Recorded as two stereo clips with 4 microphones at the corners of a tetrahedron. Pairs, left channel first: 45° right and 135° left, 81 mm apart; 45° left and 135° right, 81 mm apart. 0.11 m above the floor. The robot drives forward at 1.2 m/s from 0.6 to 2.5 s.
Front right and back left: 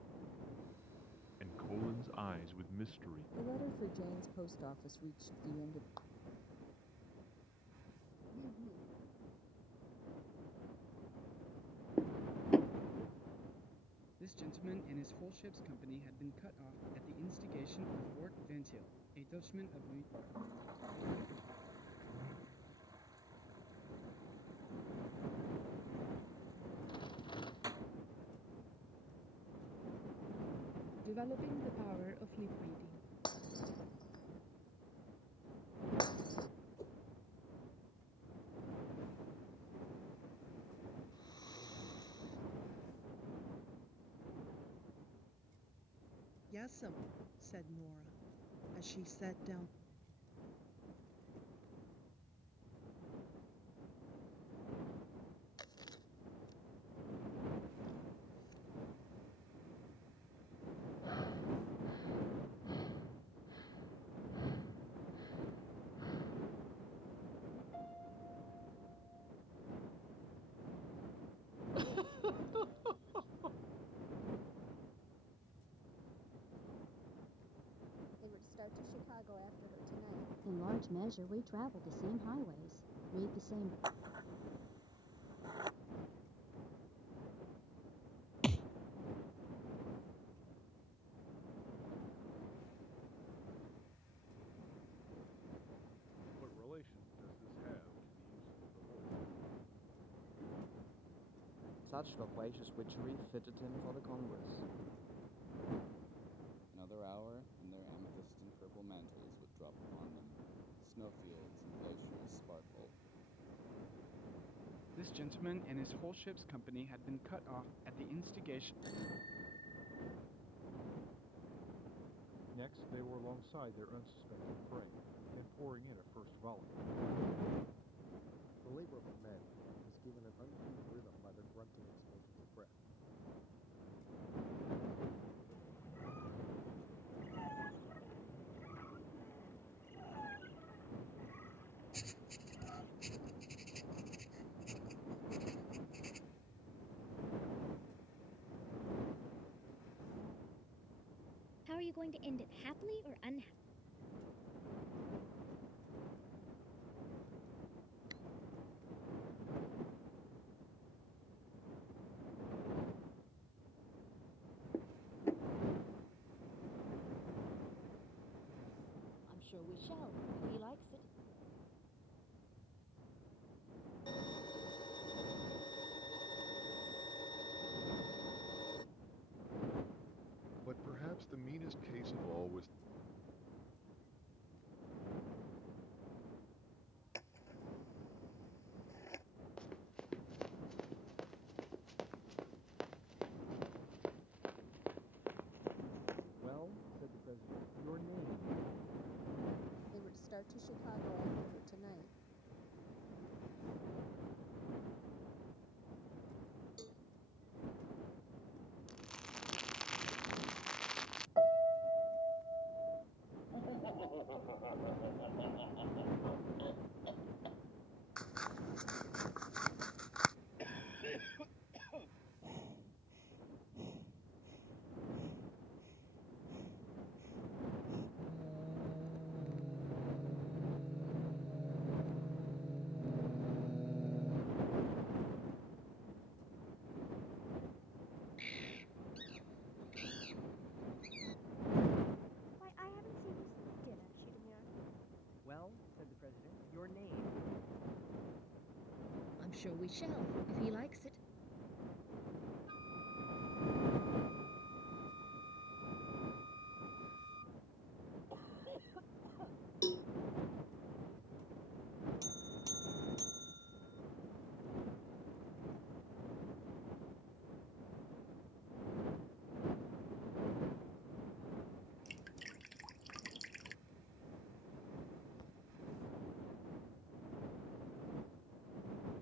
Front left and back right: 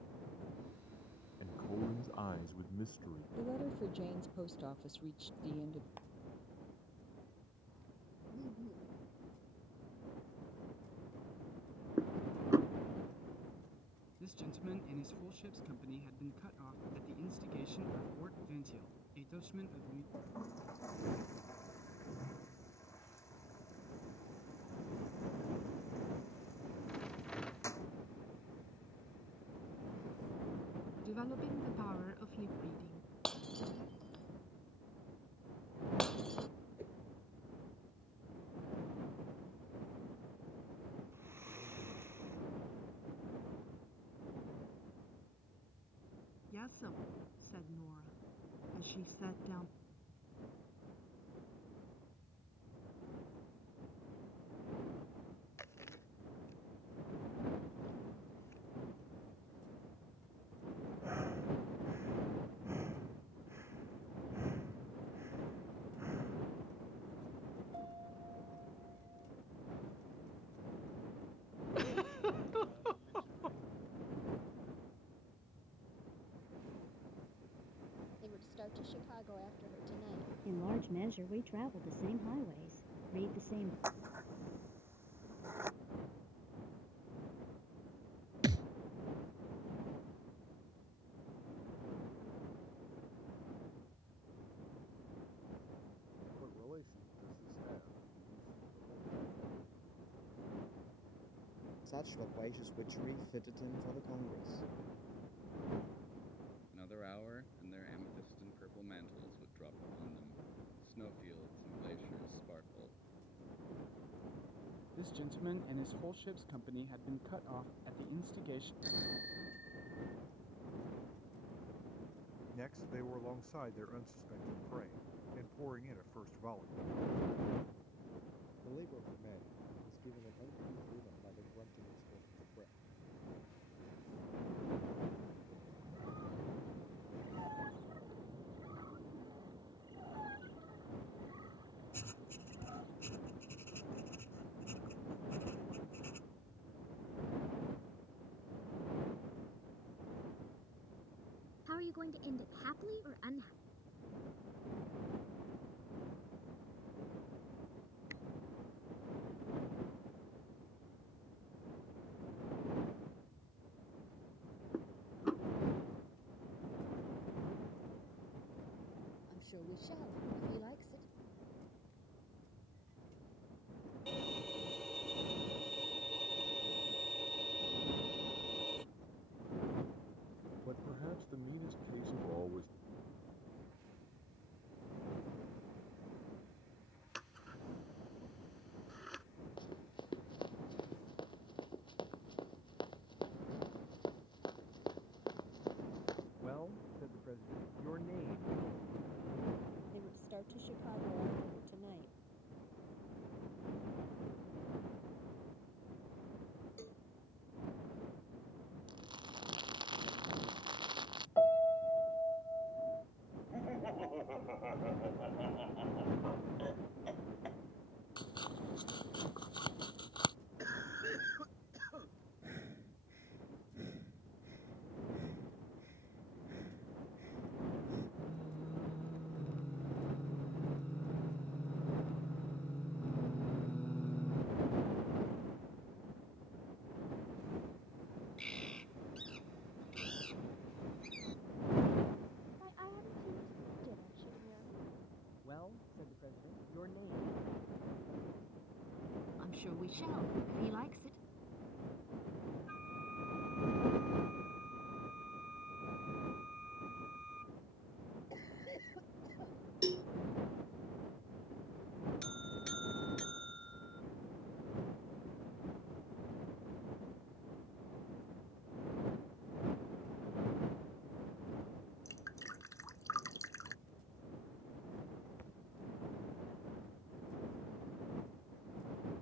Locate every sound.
1.4 s a man speaking: 50° left; by 3.3 s 55° left
3.4 s a woman speaking: 55° right
6.0 s a clap: 75° right
8.3 s laughter: 175° right
12.0 s dishes clattering: 120° right
14.2 s a man speaking: straight behind
20.1 s a toilet flushing: 95° left
26.9 s a rattle: 35° right
31.1 s a woman speaking: 100° left
33.2 s breaking glass: 40° right
36.8 s a whoosh: 75° right
41.1 s snoring: 75° right
46.5 s a woman speaking: 40° left
55.6 s chewing: 10° right
61.0 s breathing: 80° right
67.7 s a piano: 125° right
71.8 s a giggle: 130° left
78.2 s a woman speaking: 135° left
80.5 s a woman speaking: 160° left
83.8 s scissors: 165° left
88.4 s a thud: 125° right
96.4 s a man speaking: 120° right
101.9 s a man speaking: 70° left
106.7 s a man speaking: 110° left
115.0 s a man speaking: 155° right
118.8 s a bicycle bell: 65° right
122.5 s a man speaking: 125° left
128.6 s a man speaking: 5° left
135.5 s a squeak: 105° right
141.9 s writing: 40° left
151.7 s a woman speaking: 130° right
158.1 s a camera shutter: 170° left
164.7 s dishes clattering: 55° right
169.3 s a woman speaking: 20° left
174.1 s a violin: 40° right
180.7 s a man speaking: 135° right
187.2 s scissors: 40° right
189.6 s running footsteps: 35° left; by 196.3 s 75° left
196.4 s a man speaking: 125° left
199.9 s a woman speaking: 75° right
206.8 s a cowbell: 105° left
208.9 s crumpling: 125° right
211.4 s a piano: 105° left
213.5 s laughter: 55° right
218.2 s scissors: 35° left
220.6 s a cough: 105° right
222.4 s breathing: 175° left
228.2 s singing: 80° left
238.4 s a bird: 10° right
242.6 s a woman speaking: 105° right
245.4 s a man speaking: 15° left
249.4 s a woman speaking: 130° right
252.7 s a flute: 140° left
258.3 s a cough: 75° left
259.8 s a cowbell: 90° right
262.2 s a buzzer: 120° left
272.1 s dripping: 45° left
275.4 s a thud: 20° right